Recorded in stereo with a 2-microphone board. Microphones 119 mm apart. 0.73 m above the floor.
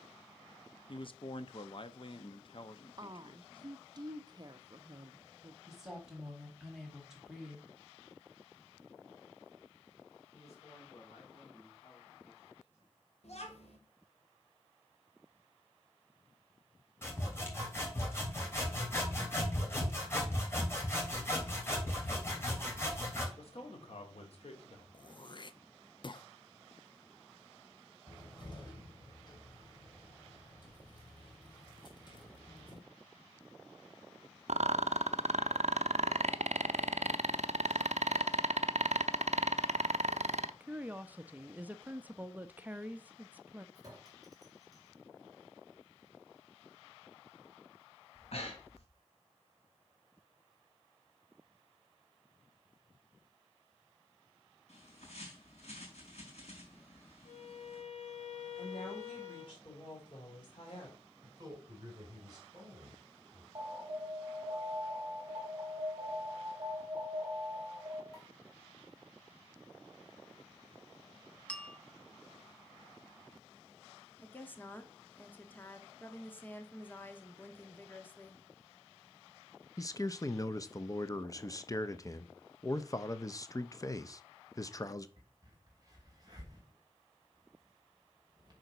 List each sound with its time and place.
0.9 s a man speaking: 45° left (ahead or behind), 0.7 m
3.0 s a woman speaking: 35° right (ahead or behind), 0.7 m
5.7 s a woman speaking: 5° right (ahead or behind), 4 m
10.3 s a man speaking: 65° left (ahead or behind), 3 m
13.2 s a child speaking: 65° left (ahead or behind), 2.5 m
17.0 s sawing: 20° left (ahead or behind), 3.5 m
23.4 s a man speaking: 60° left (ahead or behind), 2.5 m
24.9 s throat clearing: 40° left (ahead or behind), 0.5 m
28.1 s a cupboard door: 40° left (ahead or behind), 3 m
34.5 s a rattle: 75° right (ahead or behind), 0.5 m
40.6 s a woman speaking: 15° right (ahead or behind), 0.5 m
43.8 s a clink: 30° right (ahead or behind), 2.5 m
48.1 s breathing: 60° left (ahead or behind), 2 m
54.7 s a bird: 65° left (ahead or behind), 5 m
57.2 s a violin: 80° left, 2.5 m
58.6 s a woman speaking: 45° left (ahead or behind), 4.5 m
61.2 s a man speaking: 35° right (ahead or behind), 4 m
63.5 s an alarm: 40° right (ahead or behind), 4 m
68.1 s a pop: 30° left (ahead or behind), 4.5 m
71.5 s a bell: 10° left (ahead or behind), 0.8 m
74.2 s a woman speaking: 15° left (ahead or behind), 1.4 m
79.8 s a man speaking: 30° left (ahead or behind), 0.6 m
85.2 s a crack: 35° right (ahead or behind), 3.5 m